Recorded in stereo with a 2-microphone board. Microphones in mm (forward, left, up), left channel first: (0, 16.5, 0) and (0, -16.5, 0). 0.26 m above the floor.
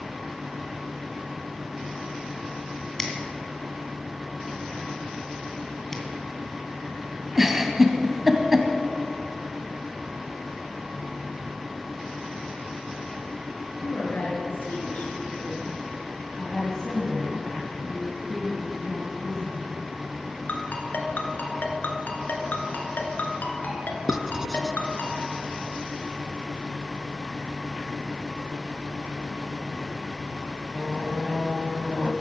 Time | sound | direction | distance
3.0 | a finger snap | 10° left (ahead or behind) | 2.5 m
7.3 | a giggle | 5° right (ahead or behind) | 1.2 m
13.8 | a woman speaking | 70° left (ahead or behind) | 4 m
16.4 | a woman speaking | 10° left (ahead or behind) | 2 m
20.5 | a ringtone | 60° left (ahead or behind) | 1.7 m
24.1 | writing | 20° right (ahead or behind) | 0.7 m
30.7 | a squeak | 35° left (ahead or behind) | 0.8 m